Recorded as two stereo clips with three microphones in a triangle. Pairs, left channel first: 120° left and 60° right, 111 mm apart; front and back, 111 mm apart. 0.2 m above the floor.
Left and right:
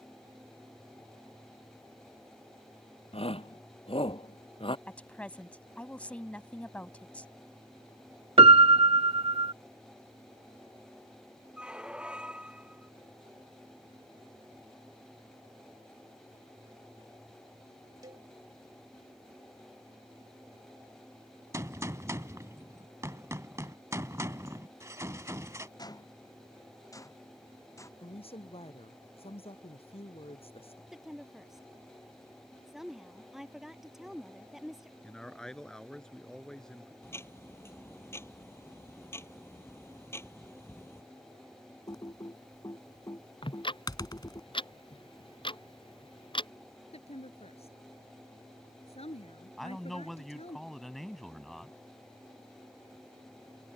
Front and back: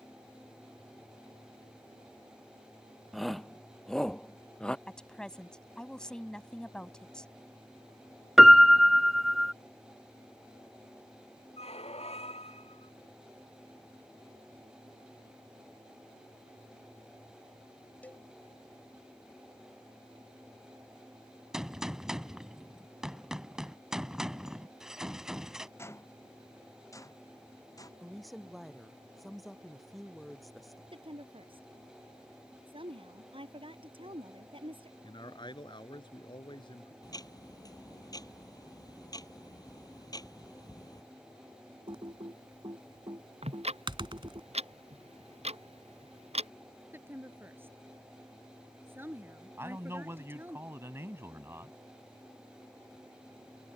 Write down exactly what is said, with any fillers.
At present, I will say nothing about it. A recent writer sums up in a few words the stuff. September first. Somehow, I forgot to tell Mother that Mister In our idle hours, we always improve. September first. Somehow, I don't I know whether you'd call it an angel or not.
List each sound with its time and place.
3.1 s a shout: 90° left; by 4.8 s 80° left
4.9 s a woman speaking: 70° left
8.4 s a piano: 90° right
11.6 s a squeak: 20° left
18.0 s a cowbell: 65° right
21.5 s a gunshot: 100° right
25.8 s footsteps: 65° left; by 27.9 s 55° left
28.0 s a woman speaking: 90° left
30.9 s a woman speaking: 145° right
35.0 s a man speaking: 35° left
37.0 s ticking: 55° left
41.9 s typing on a keyboard: 160° left
43.4 s ticking: 160° left
46.9 s a woman speaking: 110° left
49.6 s a man speaking: 155° right